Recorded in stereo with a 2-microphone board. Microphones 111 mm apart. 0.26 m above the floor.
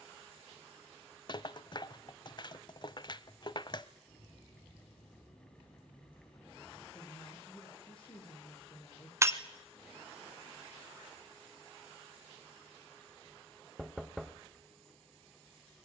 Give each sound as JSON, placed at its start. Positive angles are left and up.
{"t": 1.3, "sound": "a rattle", "side_deg": 45, "distance_m": 0.7}
{"t": 4.1, "sound": "footsteps", "side_deg": 65, "distance_m": 9.0}
{"t": 6.9, "sound": "a woman speaking", "side_deg": 50, "distance_m": 9.5}
{"t": 9.2, "sound": "breaking glass", "side_deg": -25, "distance_m": 1.0}
{"t": 13.8, "sound": "knocking", "side_deg": 0, "distance_m": 1.2}